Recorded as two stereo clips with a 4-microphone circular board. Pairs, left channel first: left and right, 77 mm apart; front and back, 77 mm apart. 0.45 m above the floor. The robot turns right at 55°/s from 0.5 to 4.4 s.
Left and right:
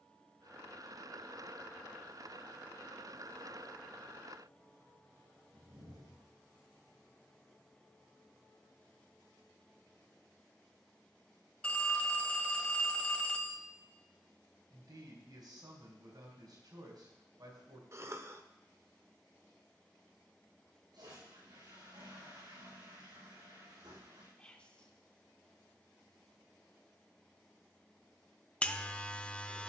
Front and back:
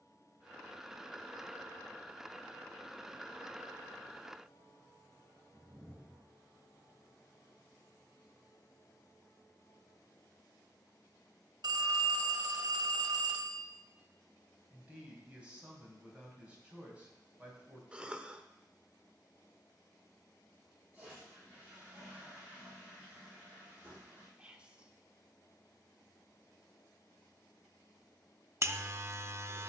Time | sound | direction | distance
5.5 | a whoosh | 105° right | 5 m
11.6 | a phone ringing | 165° left | 1.3 m
14.7 | a man speaking | 110° right | 3.5 m
17.9 | a cough | 110° right | 1.0 m
20.9 | a toilet flushing | 110° right | 6.5 m
24.4 | whispering | 135° left | 0.9 m
28.6 | a buzzer | 160° left | 0.5 m